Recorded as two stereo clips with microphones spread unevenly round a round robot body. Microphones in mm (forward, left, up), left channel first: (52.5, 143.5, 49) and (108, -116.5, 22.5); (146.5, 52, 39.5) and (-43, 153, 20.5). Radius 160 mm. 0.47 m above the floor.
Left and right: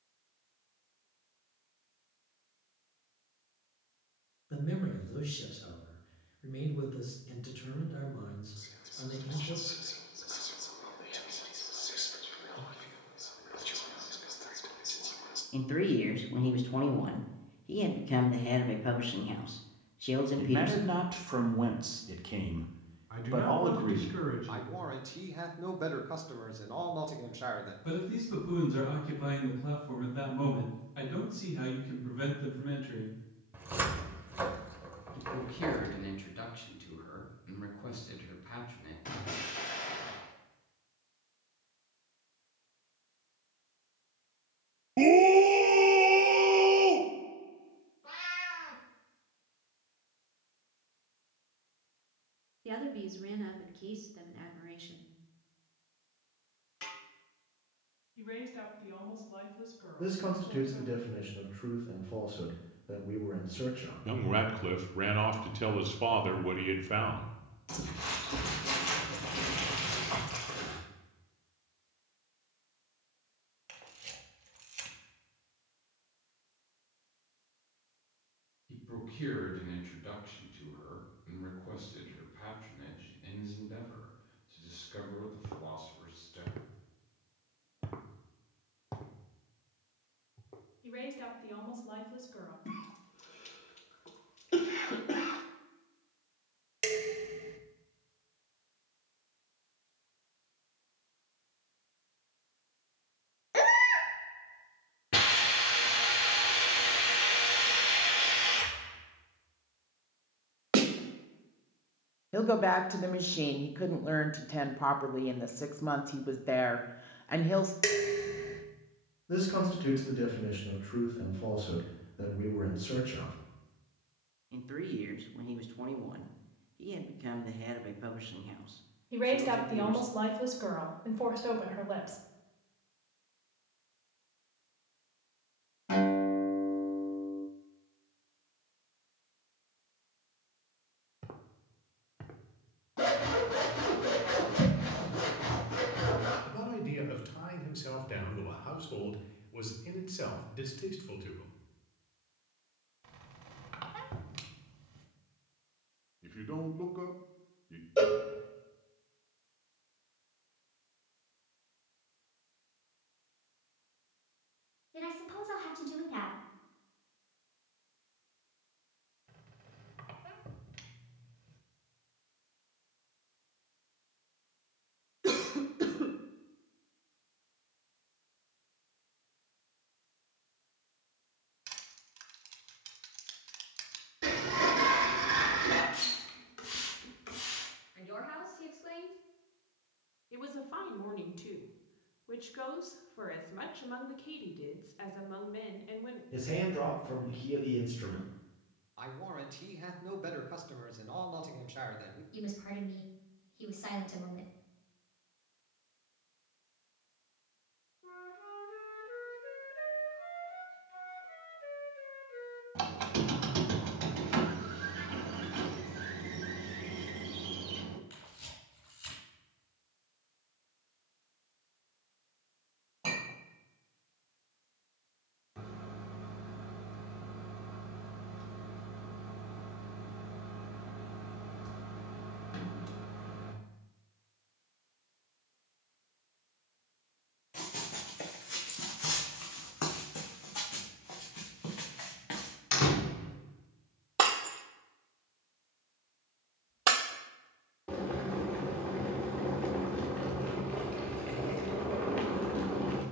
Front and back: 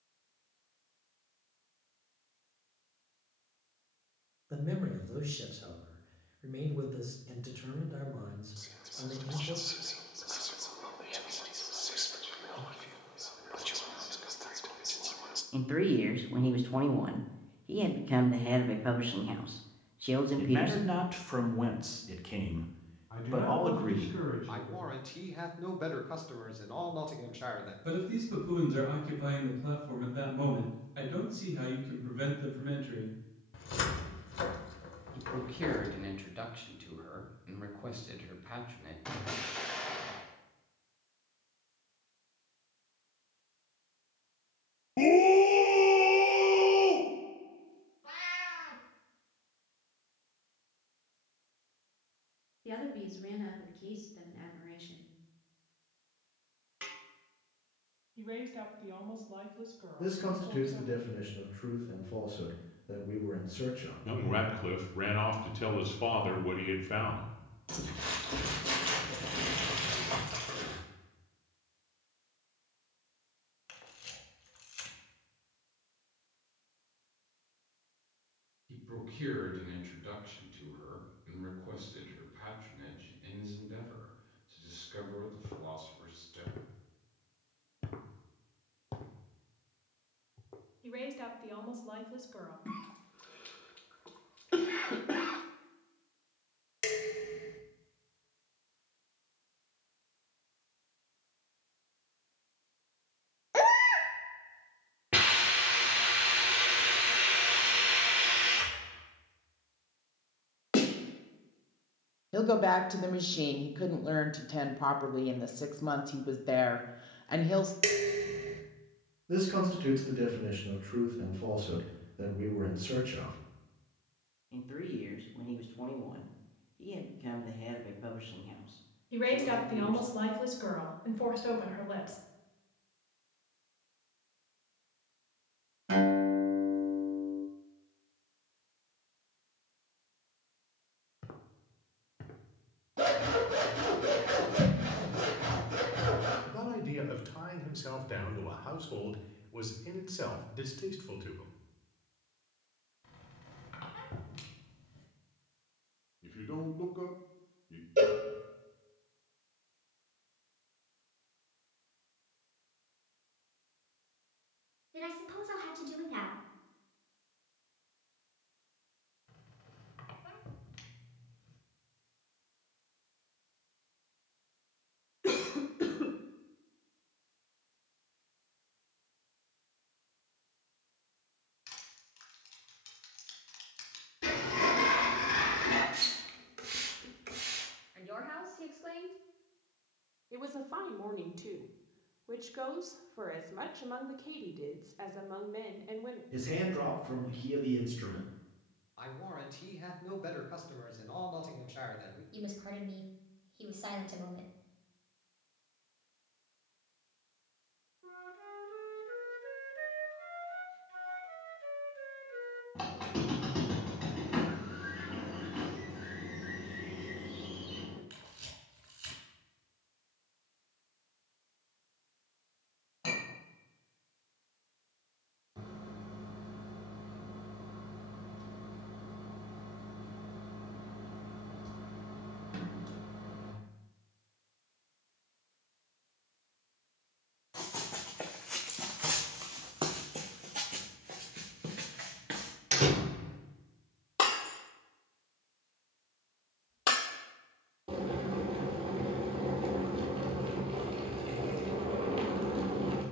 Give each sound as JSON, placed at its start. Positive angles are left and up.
{"t": 4.5, "sound": "a man speaking", "azimuth_deg": 80, "distance_m": 1.9}
{"t": 8.6, "sound": "whispering", "azimuth_deg": 70, "distance_m": 0.9}
{"t": 15.5, "sound": "a man speaking", "azimuth_deg": 100, "distance_m": 0.9}
{"t": 20.4, "sound": "a man speaking", "azimuth_deg": -130, "distance_m": 0.8}
{"t": 23.1, "sound": "a man speaking", "azimuth_deg": -95, "distance_m": 1.5}
{"t": 24.5, "sound": "a man speaking", "azimuth_deg": -125, "distance_m": 0.8}
{"t": 27.8, "sound": "a man speaking", "azimuth_deg": 120, "distance_m": 2.5}
{"t": 33.5, "sound": "a cupboard door", "azimuth_deg": 5, "distance_m": 0.9}
{"t": 35.1, "sound": "a man speaking", "azimuth_deg": 70, "distance_m": 2.0}
{"t": 39.0, "sound": "an explosion", "azimuth_deg": 65, "distance_m": 1.1}
{"t": 45.0, "sound": "a scream", "azimuth_deg": -60, "distance_m": 0.9}
{"t": 48.0, "sound": "a cat meowing", "azimuth_deg": 30, "distance_m": 3.0}
{"t": 52.6, "sound": "a woman speaking", "azimuth_deg": -70, "distance_m": 1.1}
{"t": 56.8, "sound": "a snare drum", "azimuth_deg": 70, "distance_m": 3.5}
{"t": 58.2, "sound": "a woman speaking", "azimuth_deg": 85, "distance_m": 2.5}
{"t": 60.0, "sound": "a man speaking", "azimuth_deg": 10, "distance_m": 1.7}
{"t": 64.0, "sound": "a man speaking", "azimuth_deg": -65, "distance_m": 0.9}
{"t": 67.7, "sound": "crumpling", "azimuth_deg": 85, "distance_m": 3.5}
{"t": 73.7, "sound": "a camera shutter", "azimuth_deg": -15, "distance_m": 1.7}
{"t": 78.7, "sound": "a man speaking", "azimuth_deg": 160, "distance_m": 2.5}
{"t": 85.4, "sound": "footsteps", "azimuth_deg": -95, "distance_m": 1.0}
{"t": 90.8, "sound": "a woman speaking", "azimuth_deg": 65, "distance_m": 2.0}
{"t": 92.7, "sound": "a cough", "azimuth_deg": 60, "distance_m": 0.9}
{"t": 96.8, "sound": "dishes clattering", "azimuth_deg": -30, "distance_m": 0.8}
{"t": 103.5, "sound": "a baby crying", "azimuth_deg": 50, "distance_m": 1.4}
{"t": 105.1, "sound": "a hiss", "azimuth_deg": 70, "distance_m": 3.5}
{"t": 110.7, "sound": "a snare drum", "azimuth_deg": -60, "distance_m": 1.1}
{"t": 112.3, "sound": "a woman speaking", "azimuth_deg": 20, "distance_m": 0.7}
{"t": 117.8, "sound": "dishes clattering", "azimuth_deg": 180, "distance_m": 0.6}
{"t": 119.3, "sound": "a man speaking", "azimuth_deg": 140, "distance_m": 1.6}
{"t": 124.5, "sound": "a man speaking", "azimuth_deg": -85, "distance_m": 0.9}
{"t": 129.1, "sound": "a woman speaking", "azimuth_deg": 0, "distance_m": 2.5}
{"t": 135.9, "sound": "a guitar", "azimuth_deg": 135, "distance_m": 2.0}
{"t": 141.2, "sound": "footsteps", "azimuth_deg": -15, "distance_m": 1.3}
{"t": 143.0, "sound": "scissors", "azimuth_deg": 100, "distance_m": 3.0}
{"t": 146.5, "sound": "a man speaking", "azimuth_deg": 45, "distance_m": 1.8}
{"t": 153.0, "sound": "a squeak", "azimuth_deg": -80, "distance_m": 1.0}
{"t": 156.2, "sound": "a man speaking", "azimuth_deg": -20, "distance_m": 1.3}
{"t": 158.0, "sound": "a cowbell", "azimuth_deg": -165, "distance_m": 1.4}
{"t": 164.9, "sound": "a woman speaking", "azimuth_deg": 150, "distance_m": 1.8}
{"t": 169.3, "sound": "a squeak", "azimuth_deg": -20, "distance_m": 1.4}
{"t": 175.2, "sound": "a cough", "azimuth_deg": -105, "distance_m": 0.7}
{"t": 181.7, "sound": "crushing", "azimuth_deg": -65, "distance_m": 1.1}
{"t": 184.2, "sound": "a sliding door", "azimuth_deg": -45, "distance_m": 2.0}
{"t": 185.9, "sound": "a splash", "azimuth_deg": 135, "distance_m": 1.1}
{"t": 187.9, "sound": "a woman speaking", "azimuth_deg": 70, "distance_m": 1.9}
{"t": 190.3, "sound": "a woman speaking", "azimuth_deg": 85, "distance_m": 1.1}
{"t": 196.3, "sound": "a man speaking", "azimuth_deg": 170, "distance_m": 1.5}
{"t": 199.0, "sound": "a man speaking", "azimuth_deg": -55, "distance_m": 1.2}
{"t": 202.3, "sound": "a woman speaking", "azimuth_deg": 85, "distance_m": 2.0}
{"t": 208.0, "sound": "a flute", "azimuth_deg": 160, "distance_m": 1.1}
{"t": 212.8, "sound": "a squeak", "azimuth_deg": -115, "distance_m": 0.6}
{"t": 218.1, "sound": "a camera shutter", "azimuth_deg": 160, "distance_m": 3.0}
{"t": 223.0, "sound": "a clink", "azimuth_deg": -10, "distance_m": 2.5}
{"t": 225.6, "sound": "a microwave", "azimuth_deg": -155, "distance_m": 1.2}
{"t": 232.5, "sound": "a snare drum", "azimuth_deg": 125, "distance_m": 1.7}
{"t": 237.5, "sound": "running footsteps", "azimuth_deg": 40, "distance_m": 1.8}
{"t": 242.7, "sound": "a door slam", "azimuth_deg": 105, "distance_m": 1.2}
{"t": 244.2, "sound": "breaking glass", "azimuth_deg": -55, "distance_m": 1.7}
{"t": 247.9, "sound": "boiling", "azimuth_deg": -170, "distance_m": 1.0}